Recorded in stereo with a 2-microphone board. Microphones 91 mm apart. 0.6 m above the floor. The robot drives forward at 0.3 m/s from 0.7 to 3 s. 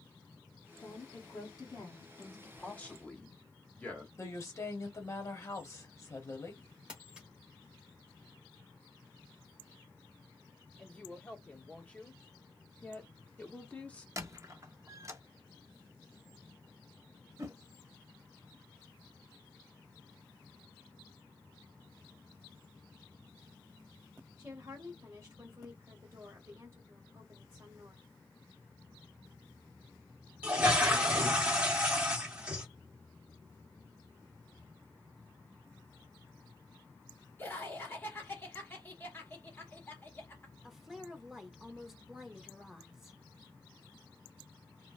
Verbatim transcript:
Then it groped again into the... Possibly, yes. So you're staying at the manor house, said Lily. And you will help him, won't you? Yet it will do... She had hardly finished when Philippe heard the door of the anteroom open at some noise. A flare of light almost blinded her eyes.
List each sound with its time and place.
0.8 s a woman speaking: 40° left (ahead or behind), 1.1 m; by 2.5 s 45° left (ahead or behind), 1.0 m
2.6 s a man speaking: 20° left (ahead or behind), 1.3 m; by 4.1 s 15° left (ahead or behind), 1.4 m
4.2 s a woman speaking: 35° left (ahead or behind), 1.1 m
6.9 s crumpling: 10° right (ahead or behind), 1.1 m
10.8 s a woman speaking: 15° left (ahead or behind), 1.1 m
12.8 s a woman speaking: 15° left (ahead or behind), 0.8 m
14.2 s a squeak: 35° right (ahead or behind), 0.5 m
17.4 s a whoosh: 35° right (ahead or behind), 0.6 m
24.4 s a woman speaking: 35° right (ahead or behind), 1.0 m
30.4 s a toilet flushing: 15° right (ahead or behind), 1.1 m
37.4 s laughter: 20° left (ahead or behind), 1.6 m
40.6 s a woman speaking: 5° right (ahead or behind), 0.7 m